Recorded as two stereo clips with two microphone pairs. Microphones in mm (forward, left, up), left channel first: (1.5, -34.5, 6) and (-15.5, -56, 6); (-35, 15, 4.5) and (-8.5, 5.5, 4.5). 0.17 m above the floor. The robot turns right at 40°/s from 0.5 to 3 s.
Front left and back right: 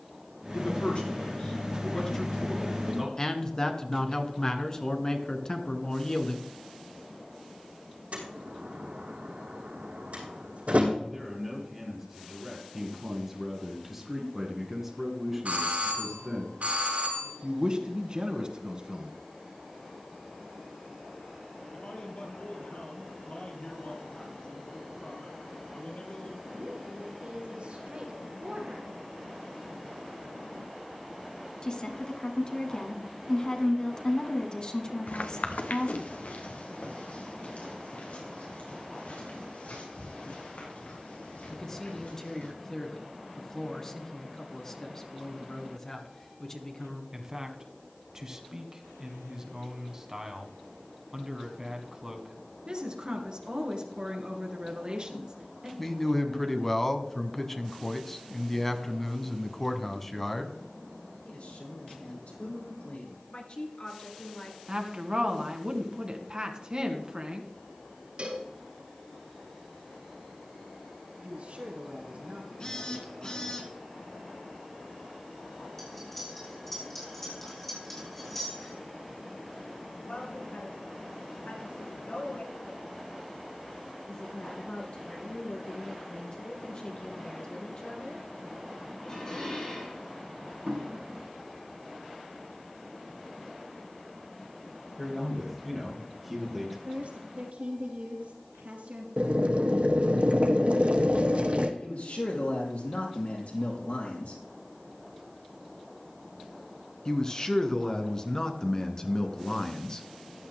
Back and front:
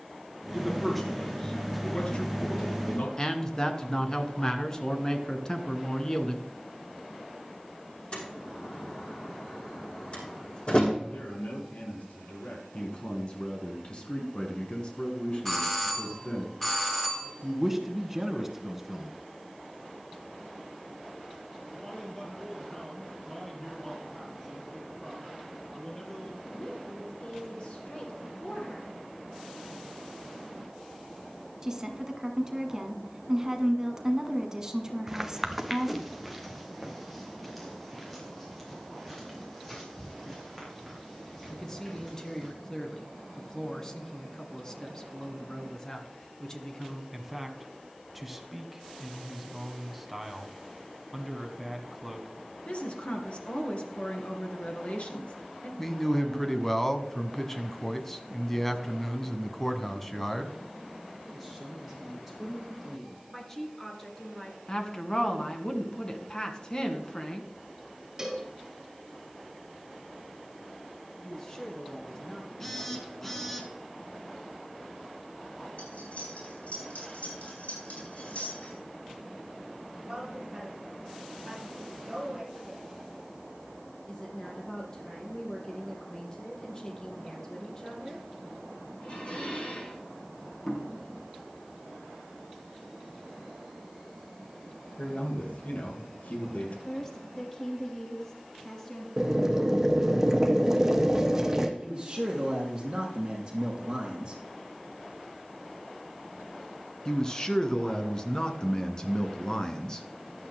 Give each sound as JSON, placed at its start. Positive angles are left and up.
{"t": 0.5, "sound": "a man speaking", "azimuth_deg": 55, "distance_m": 3.0}
{"t": 3.2, "sound": "a man speaking", "azimuth_deg": 105, "distance_m": 1.5}
{"t": 8.1, "sound": "a door slam", "azimuth_deg": -155, "distance_m": 6.0}
{"t": 11.1, "sound": "a man speaking", "azimuth_deg": 155, "distance_m": 5.5}
{"t": 12.7, "sound": "a man speaking", "azimuth_deg": 160, "distance_m": 2.0}
{"t": 15.4, "sound": "a doorbell", "azimuth_deg": -120, "distance_m": 5.5}
{"t": 17.4, "sound": "a man speaking", "azimuth_deg": -100, "distance_m": 1.9}
{"t": 21.7, "sound": "a man speaking", "azimuth_deg": 85, "distance_m": 3.5}
{"t": 26.4, "sound": "a woman speaking", "azimuth_deg": -160, "distance_m": 6.5}
{"t": 31.6, "sound": "a woman speaking", "azimuth_deg": 35, "distance_m": 1.5}
{"t": 35.1, "sound": "footsteps", "azimuth_deg": 60, "distance_m": 1.2}
{"t": 41.5, "sound": "a man speaking", "azimuth_deg": 110, "distance_m": 1.7}
{"t": 47.1, "sound": "a man speaking", "azimuth_deg": -110, "distance_m": 1.6}
{"t": 52.7, "sound": "a woman speaking", "azimuth_deg": -175, "distance_m": 2.5}
{"t": 55.8, "sound": "a man speaking", "azimuth_deg": 110, "distance_m": 1.2}
{"t": 61.2, "sound": "a man speaking", "azimuth_deg": 70, "distance_m": 7.0}
{"t": 63.3, "sound": "a woman speaking", "azimuth_deg": 90, "distance_m": 2.5}
{"t": 64.7, "sound": "a woman speaking", "azimuth_deg": -160, "distance_m": 2.0}
{"t": 68.2, "sound": "a cowbell", "azimuth_deg": -90, "distance_m": 3.0}
{"t": 71.2, "sound": "a man speaking", "azimuth_deg": -140, "distance_m": 4.0}
{"t": 72.6, "sound": "a phone buzzing", "azimuth_deg": 90, "distance_m": 2.0}
{"t": 75.8, "sound": "cutlery clinking", "azimuth_deg": 135, "distance_m": 5.5}
{"t": 80.1, "sound": "a woman speaking", "azimuth_deg": 50, "distance_m": 3.5}
{"t": 84.1, "sound": "a woman speaking", "azimuth_deg": 95, "distance_m": 4.5}
{"t": 89.0, "sound": "dishes clattering", "azimuth_deg": 115, "distance_m": 8.0}
{"t": 90.7, "sound": "knocking", "azimuth_deg": -140, "distance_m": 3.5}
{"t": 95.0, "sound": "a man speaking", "azimuth_deg": 145, "distance_m": 4.0}
{"t": 96.8, "sound": "a woman speaking", "azimuth_deg": -135, "distance_m": 4.5}
{"t": 99.2, "sound": "boiling", "azimuth_deg": -95, "distance_m": 1.3}
{"t": 101.8, "sound": "a man speaking", "azimuth_deg": 40, "distance_m": 4.5}
{"t": 107.0, "sound": "a man speaking", "azimuth_deg": 105, "distance_m": 1.7}